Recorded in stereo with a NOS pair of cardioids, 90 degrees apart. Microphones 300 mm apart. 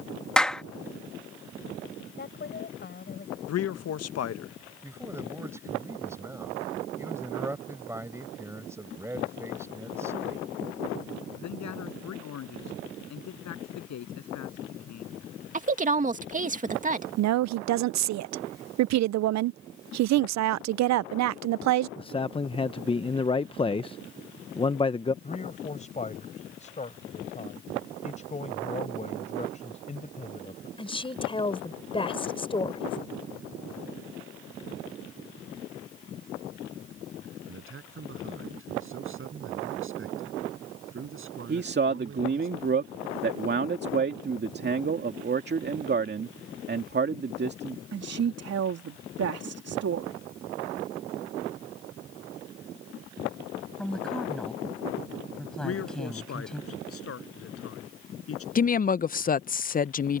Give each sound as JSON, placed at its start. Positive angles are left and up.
{"t": 0.4, "sound": "a clap", "azimuth_deg": 0}
{"t": 2.1, "sound": "a woman speaking", "azimuth_deg": 35}
{"t": 3.5, "sound": "a man speaking", "azimuth_deg": 55}
{"t": 4.8, "sound": "a man speaking", "azimuth_deg": -10}
{"t": 11.4, "sound": "a man speaking", "azimuth_deg": 65}
{"t": 15.5, "sound": "a woman speaking", "azimuth_deg": -25}
{"t": 17.2, "sound": "a woman speaking", "azimuth_deg": -65}
{"t": 22.0, "sound": "a man speaking", "azimuth_deg": 20}
{"t": 25.2, "sound": "a man speaking", "azimuth_deg": 25}
{"t": 30.8, "sound": "a woman speaking", "azimuth_deg": 15}
{"t": 37.5, "sound": "a man speaking", "azimuth_deg": -45}
{"t": 41.5, "sound": "a man speaking", "azimuth_deg": -35}
{"t": 47.9, "sound": "a woman speaking", "azimuth_deg": -55}
{"t": 53.8, "sound": "a woman speaking", "azimuth_deg": 0}
{"t": 55.6, "sound": "a man speaking", "azimuth_deg": 50}
{"t": 58.5, "sound": "a woman speaking", "azimuth_deg": 30}